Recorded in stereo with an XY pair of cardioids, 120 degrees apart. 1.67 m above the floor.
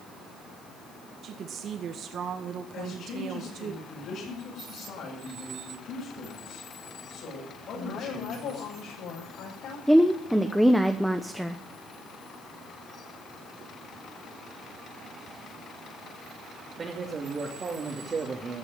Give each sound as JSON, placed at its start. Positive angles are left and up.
{"t": 1.2, "sound": "a woman speaking", "azimuth_deg": -50, "distance_m": 1.9}
{"t": 2.7, "sound": "a man speaking", "azimuth_deg": 60, "distance_m": 8.5}
{"t": 7.7, "sound": "a woman speaking", "azimuth_deg": 70, "distance_m": 7.5}
{"t": 9.9, "sound": "a woman speaking", "azimuth_deg": 0, "distance_m": 1.0}
{"t": 16.8, "sound": "a man speaking", "azimuth_deg": -35, "distance_m": 2.5}